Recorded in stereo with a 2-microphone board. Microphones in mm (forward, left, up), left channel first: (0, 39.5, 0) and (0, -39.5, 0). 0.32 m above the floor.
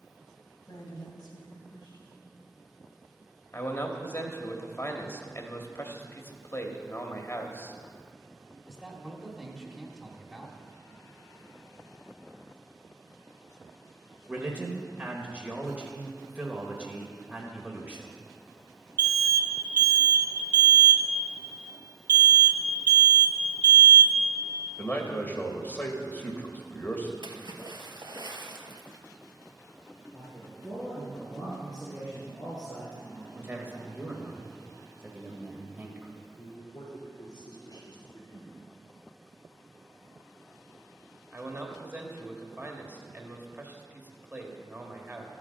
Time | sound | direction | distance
0.7 | a woman speaking | 60° left (ahead or behind) | 2.5 m
3.5 | a man speaking | 35° left (ahead or behind) | 1.1 m
8.7 | a man speaking | 10° right (ahead or behind) | 1.1 m
14.3 | a man speaking | 20° right (ahead or behind) | 1.1 m
19.0 | an alarm | 30° right (ahead or behind) | 1.0 m
24.8 | a man speaking | 25° left (ahead or behind) | 1.3 m
27.2 | a splash | 80° right | 1.1 m
30.1 | a man speaking | 15° right (ahead or behind) | 4 m
33.4 | a man speaking | 25° right (ahead or behind) | 1.5 m
36.4 | a man speaking | 65° left (ahead or behind) | 4 m
41.3 | a man speaking | 25° right (ahead or behind) | 1.3 m